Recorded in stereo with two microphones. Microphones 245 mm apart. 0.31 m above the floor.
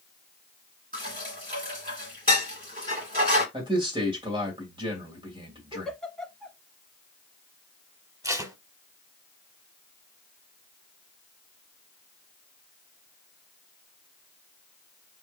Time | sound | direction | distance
0.9 | dishes clattering | 35° right (ahead or behind) | 3 m
3.5 | a man speaking | 20° right (ahead or behind) | 1.7 m
5.7 | a giggle | 5° left (ahead or behind) | 1.0 m
8.2 | tape being pulled | 15° right (ahead or behind) | 0.6 m